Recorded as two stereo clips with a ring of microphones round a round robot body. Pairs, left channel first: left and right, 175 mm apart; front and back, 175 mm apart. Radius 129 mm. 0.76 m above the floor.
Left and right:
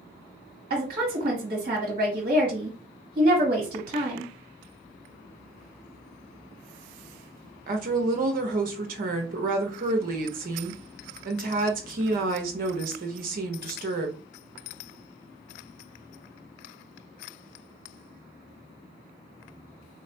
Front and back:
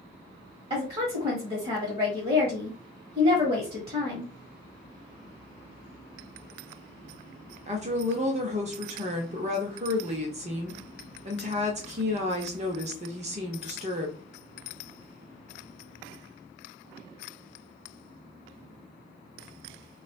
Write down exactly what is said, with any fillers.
As a consequence of this habit of regularity, he never wasted time. After a little, their host returned, but rather hurriedly, it seemed, and Tad's keen eyes noticed that he seemed disturbed.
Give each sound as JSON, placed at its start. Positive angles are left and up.
{"t": 0.7, "sound": "a woman speaking", "azimuth_deg": -125, "distance_m": 1.2}
{"t": 7.7, "sound": "a woman speaking", "azimuth_deg": -130, "distance_m": 0.8}